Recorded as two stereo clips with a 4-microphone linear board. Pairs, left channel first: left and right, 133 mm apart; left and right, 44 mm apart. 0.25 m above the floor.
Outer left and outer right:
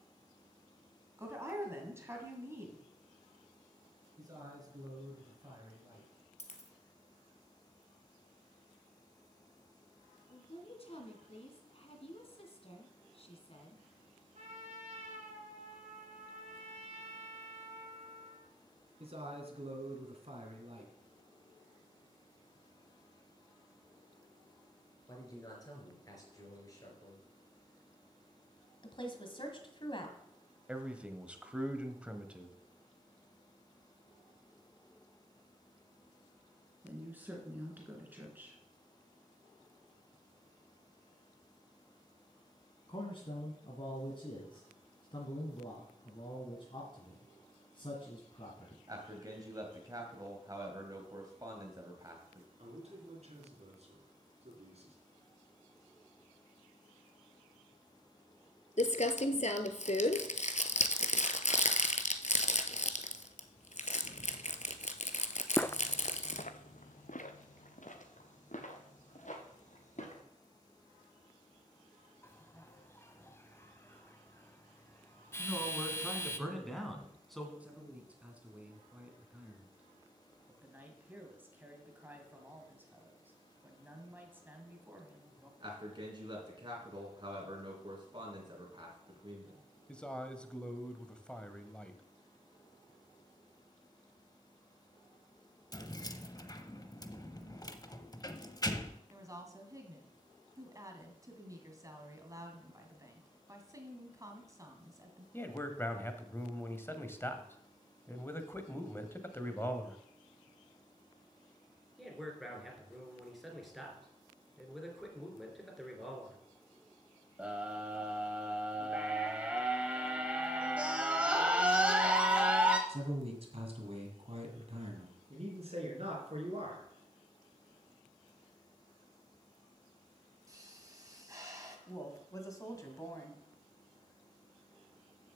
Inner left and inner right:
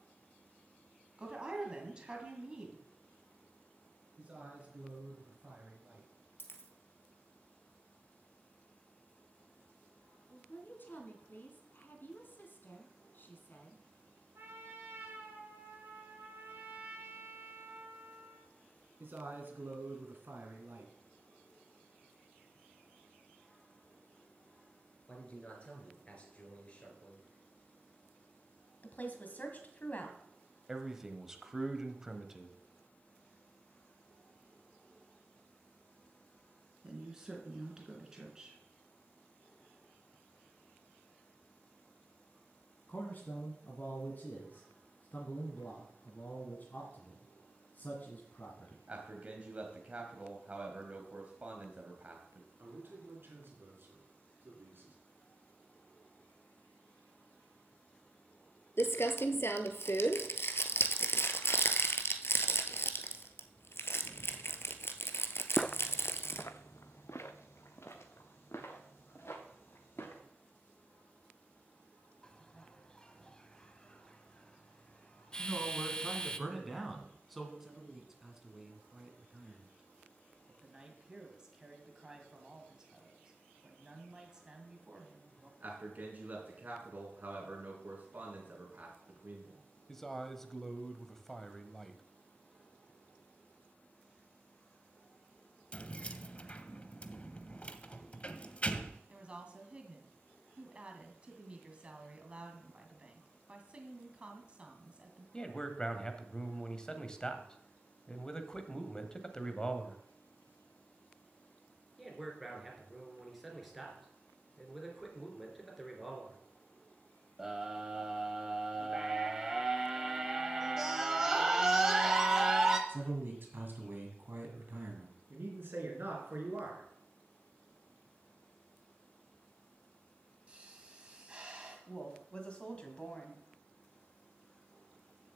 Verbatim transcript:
Go to Ireland? How do you mean? His eyes glowed with a fiery light. Will you tell me, please, have you a sister? She said. His eyes glowed with a fiery light. Why did you not tell me? Asked Julie sharply. The place was searched throughout. Everything was crude and primitive. Then you certainly ought to go to church. Cornerstone of all which is, stumbling block of all which ought to be, such is property. After Genji left the capital, however, no correspondence ever passed through. I will take no chance of that, sir. Please. Disgusting sound of food. No, we're trying to burn it down. So several weeks passed away in quiet retirement. But the knight Peerless carried the cry from all his fellows, when none might stand before him. After Genji left the capital, however, no correspondence ever passed between them. His eyes glowed with a fiery light. There was also Hignett, who added to the meager salary allowed him by the bank by singing comic songs at the... He had worked round half the room when he suddenly stopped, and with a quick movement took up the revolver. He had worked round half the room when he suddenly stopped, and with a quick movement took up the revolver. Uh... Several weeks passed away in quiet retirement. You needn't say you're not, for you are. Wolfe was a soldier born.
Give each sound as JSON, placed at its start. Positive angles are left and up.
{"t": 1.2, "sound": "a woman speaking", "side_deg": -20, "distance_m": 2.0}
{"t": 4.2, "sound": "a man speaking", "side_deg": -30, "distance_m": 3.5}
{"t": 6.4, "sound": "a dropped coin", "side_deg": 55, "distance_m": 1.7}
{"t": 10.3, "sound": "a woman speaking", "side_deg": 45, "distance_m": 2.0}
{"t": 14.3, "sound": "a trumpet", "side_deg": -60, "distance_m": 3.0}
{"t": 19.0, "sound": "a man speaking", "side_deg": -50, "distance_m": 2.0}
{"t": 25.1, "sound": "a man speaking", "side_deg": 30, "distance_m": 4.0}
{"t": 28.8, "sound": "a woman speaking", "side_deg": 40, "distance_m": 1.8}
{"t": 30.7, "sound": "a man speaking", "side_deg": -10, "distance_m": 1.0}
{"t": 36.8, "sound": "a woman speaking", "side_deg": -15, "distance_m": 3.0}
{"t": 42.9, "sound": "a man speaking", "side_deg": 40, "distance_m": 1.7}
{"t": 48.9, "sound": "a man speaking", "side_deg": -30, "distance_m": 1.7}
{"t": 52.6, "sound": "a man speaking", "side_deg": -55, "distance_m": 3.5}
{"t": 58.8, "sound": "crumpling", "side_deg": 65, "distance_m": 0.9}
{"t": 65.6, "sound": "footsteps", "side_deg": 10, "distance_m": 0.6}
{"t": 72.2, "sound": "a bell", "side_deg": 20, "distance_m": 0.7}
{"t": 75.4, "sound": "a man speaking", "side_deg": 0, "distance_m": 2.0}
{"t": 77.6, "sound": "a man speaking", "side_deg": -10, "distance_m": 2.0}
{"t": 80.5, "sound": "a man speaking", "side_deg": -15, "distance_m": 2.0}
{"t": 85.6, "sound": "a man speaking", "side_deg": -35, "distance_m": 3.5}
{"t": 89.9, "sound": "a man speaking", "side_deg": 10, "distance_m": 1.0}
{"t": 95.7, "sound": "keys jangling", "side_deg": 30, "distance_m": 0.8}
{"t": 99.1, "sound": "a woman speaking", "side_deg": -25, "distance_m": 1.9}
{"t": 105.3, "sound": "a man speaking", "side_deg": 20, "distance_m": 1.1}
{"t": 112.0, "sound": "a man speaking", "side_deg": 0, "distance_m": 3.0}
{"t": 117.4, "sound": "a scream", "side_deg": -10, "distance_m": 1.0}
{"t": 122.9, "sound": "a man speaking", "side_deg": -50, "distance_m": 2.5}
{"t": 125.3, "sound": "a man speaking", "side_deg": -50, "distance_m": 3.5}
{"t": 130.5, "sound": "a pop", "side_deg": -25, "distance_m": 1.9}
{"t": 131.9, "sound": "a woman speaking", "side_deg": 25, "distance_m": 1.7}